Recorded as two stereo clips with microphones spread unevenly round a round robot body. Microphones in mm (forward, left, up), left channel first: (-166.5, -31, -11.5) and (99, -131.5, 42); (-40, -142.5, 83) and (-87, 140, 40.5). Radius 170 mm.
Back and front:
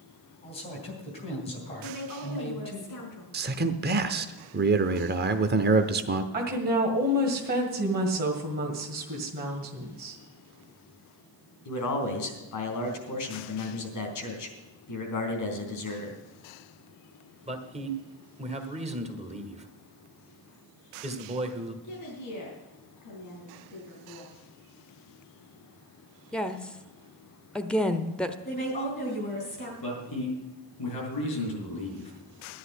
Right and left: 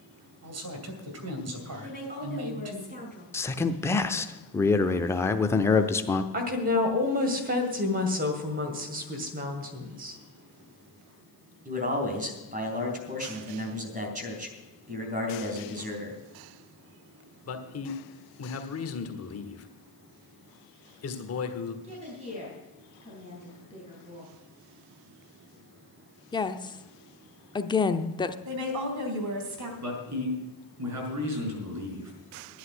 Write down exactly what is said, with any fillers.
Also, I took the twins apart and made two. Second best, reiterated I with an air of despond. I can now almost fancy myself amongst the Swiss mountains. You would always, by a large portion of the members of that church, be regarded as a deserter. But he, we have reason to believe, is the boy who... Give it here, commanded Bigger Wolf. Yes. Again, that... They may all know you were a scout. But he, we have reason to believe,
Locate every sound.
0.4 s a man speaking: 95° left, 2.5 m
1.8 s a woman speaking: 160° left, 5 m
3.3 s a man speaking: 10° left, 0.8 m
6.3 s a woman speaking: 45° left, 1.9 m
11.7 s a man speaking: 160° left, 3.5 m
17.4 s a man speaking: 90° right, 1.7 m
21.8 s a woman speaking: 165° left, 3.5 m
26.3 s a woman speaking: 155° right, 0.8 m
28.4 s a woman speaking: 95° left, 3 m
29.8 s a man speaking: 125° left, 4.5 m